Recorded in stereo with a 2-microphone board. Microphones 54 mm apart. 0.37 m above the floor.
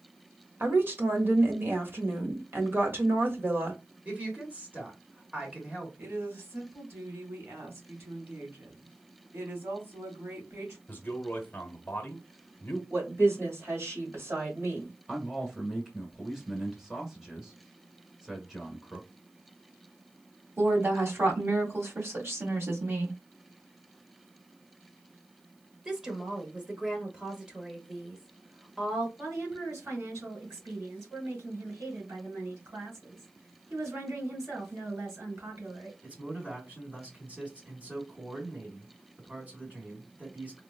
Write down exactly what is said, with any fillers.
I reached London in the afternoon and got to North Villa. If you can stop, I can help you. It is a simple duty we ask you to engage in. It is also a great patron. Has Gilroy found the body? New. What business has she beside me? I'm all for making a policeman into sausages, said John Crook. Lord, thou hast wrought miracles for such sinners as me. Sister Molly was the grand repository of these, all while the Emperor's financial expedients were making him hated by the moneyed classes. He was rendering himself no less unpopular. Its mode of action thus consists in so coordinating the parts of the dream that these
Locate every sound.
0.6 s a woman speaking: 45° right (ahead or behind), 1.1 m
4.0 s a woman speaking: 25° right (ahead or behind), 1.6 m
6.0 s a woman speaking: 50° right (ahead or behind), 2.5 m
10.9 s a man speaking: 40° left (ahead or behind), 1.1 m
12.9 s a woman speaking: 50° right (ahead or behind), 1.8 m
15.1 s a man speaking: 5° right (ahead or behind), 1.7 m
20.6 s a woman speaking: 50° right (ahead or behind), 1.8 m
25.9 s a woman speaking: 15° right (ahead or behind), 1.5 m
29.2 s a woman speaking: 60° right (ahead or behind), 3 m
36.0 s a man speaking: 25° right (ahead or behind), 1.6 m